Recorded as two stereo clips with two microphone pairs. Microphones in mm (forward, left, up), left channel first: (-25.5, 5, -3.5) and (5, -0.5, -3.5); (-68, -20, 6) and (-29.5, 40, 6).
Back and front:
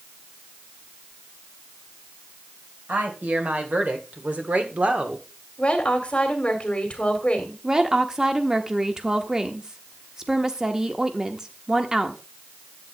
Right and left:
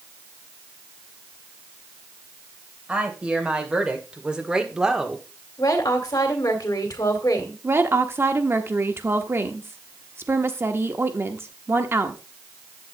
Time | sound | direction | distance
2.9 | a woman speaking | 20° right | 2.5 m
5.6 | a woman speaking | 140° right | 2.5 m
7.6 | a woman speaking | 45° left | 1.0 m